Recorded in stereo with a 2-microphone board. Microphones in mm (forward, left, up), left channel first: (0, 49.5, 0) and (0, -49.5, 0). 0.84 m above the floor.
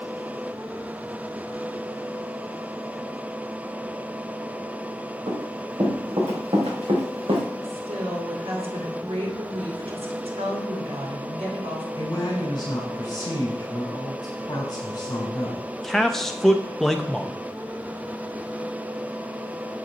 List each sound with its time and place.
5.3 s running footsteps: 55° right (ahead or behind), 4.5 m; by 7.5 s 75° right (ahead or behind), 3.5 m
7.6 s a woman speaking: 80° right, 3.5 m
12.0 s a man speaking: 45° left (ahead or behind), 3.5 m
15.8 s a man speaking: 5° left (ahead or behind), 0.6 m